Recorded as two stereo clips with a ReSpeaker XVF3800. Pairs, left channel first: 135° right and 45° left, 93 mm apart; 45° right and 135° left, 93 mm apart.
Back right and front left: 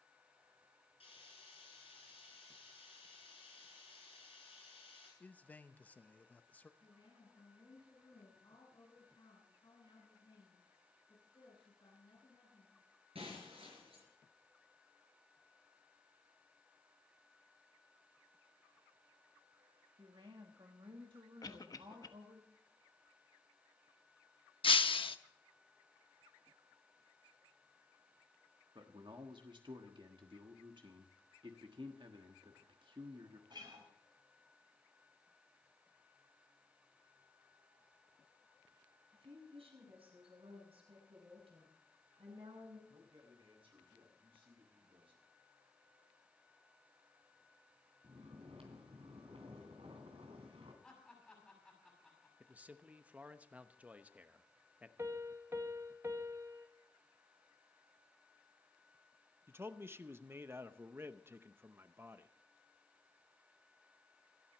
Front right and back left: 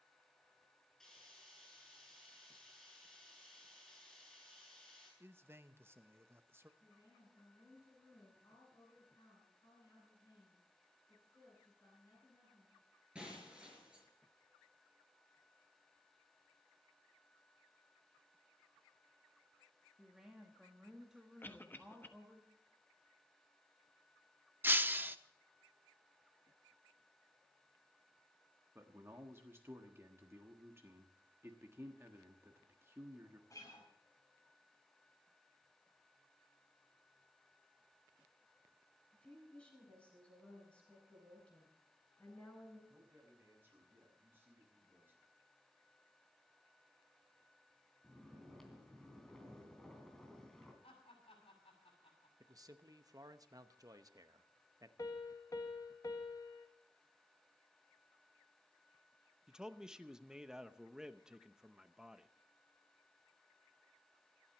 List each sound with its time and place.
1.0 s frying: 130° right, 10 m
5.2 s a man speaking: 170° left, 0.7 m
6.8 s a woman speaking: 95° right, 8.5 m
13.2 s breaking glass: 55° left, 5 m
20.0 s a woman speaking: 50° left, 1.7 m
21.4 s a cough: 105° right, 1.1 m
24.6 s breaking glass: 160° right, 0.7 m
28.8 s a man speaking: 75° left, 1.3 m
33.5 s a guitar: 10° left, 5 m
39.1 s a woman speaking: 35° left, 10 m
42.9 s a man speaking: 65° left, 6 m
48.0 s snoring: 40° left, 3 m
50.8 s laughter: 55° right, 6.5 m
52.4 s a man speaking: 115° left, 0.8 m
55.0 s a piano: 10° right, 1.4 m
59.5 s a man speaking: 60° left, 0.7 m